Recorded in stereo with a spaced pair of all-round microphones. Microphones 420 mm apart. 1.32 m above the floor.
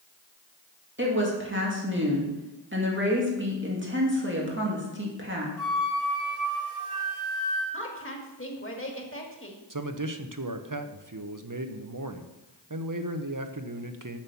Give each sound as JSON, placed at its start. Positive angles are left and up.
{"t": 1.0, "sound": "a woman speaking", "side_deg": -25, "distance_m": 2.5}
{"t": 5.6, "sound": "a flute", "side_deg": 65, "distance_m": 2.5}
{"t": 7.7, "sound": "a woman speaking", "side_deg": 30, "distance_m": 1.9}
{"t": 9.7, "sound": "a man speaking", "side_deg": -45, "distance_m": 0.9}